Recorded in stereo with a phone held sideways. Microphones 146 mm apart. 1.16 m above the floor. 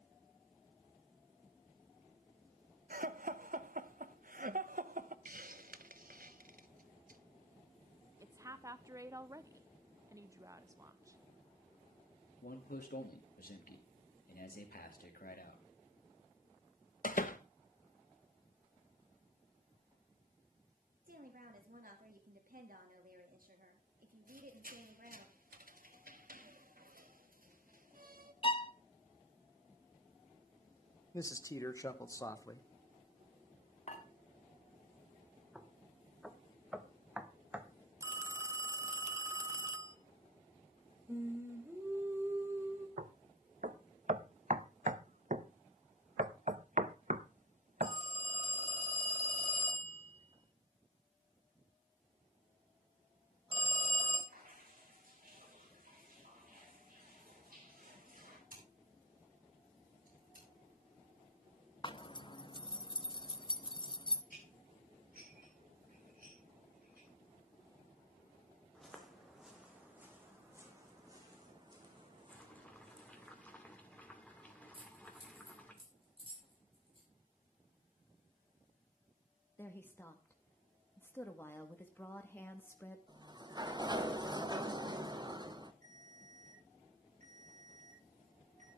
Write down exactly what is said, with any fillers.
It's half after eight already, and he drew out his watch. One post only was empty, and as they passed it cried out. Stanley Brown is one author you can depend on, O'Leary and Sugar. If you read it in Stanley Brown... Missus Teeter chuckled softly. There he stopped and stood a while with his broad hands spread.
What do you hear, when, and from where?
2.9 s laughter: 70° right (ahead or behind), 0.8 m
5.2 s a hiss: 75° right (ahead or behind), 0.8 m
8.2 s a woman speaking: 20° right (ahead or behind), 0.6 m
12.4 s a man speaking: 80° left, 2.5 m
17.0 s a door slam: 70° left (ahead or behind), 1.1 m
21.1 s a woman speaking: 75° right (ahead or behind), 2 m
24.3 s a squeak: 75° right (ahead or behind), 1.3 m
28.4 s a violin: 35° left (ahead or behind), 0.8 m
31.1 s a man speaking: 20° left (ahead or behind), 1.1 m
33.9 s dishes clattering: 50° left (ahead or behind), 1.9 m
35.5 s knocking: 10° right (ahead or behind), 1.3 m
38.0 s a phone ringing: 20° right (ahead or behind), 0.7 m
41.1 s singing: 15° right (ahead or behind), 2 m
43.0 s knocking: 55° right (ahead or behind), 0.8 m
47.8 s a phone ringing: 35° right (ahead or behind), 4.5 m
54.3 s dripping: 75° right (ahead or behind), 4.5 m
58.5 s scissors: 70° right (ahead or behind), 7.5 m
61.8 s a zipper: 30° left (ahead or behind), 0.5 m
64.3 s dishes clattering: 75° right (ahead or behind), 7.5 m
68.8 s footsteps: 5° left (ahead or behind), 2.5 m; by 73.3 s 40° right (ahead or behind), 4.5 m
72.3 s boiling: 10° left (ahead or behind), 2 m
74.7 s keys jangling: 40° right (ahead or behind), 6.5 m
79.6 s a woman speaking: 15° left (ahead or behind), 1.3 m
83.1 s a sliding door: 30° right (ahead or behind), 0.9 m
85.8 s a ringtone: 55° right (ahead or behind), 8 m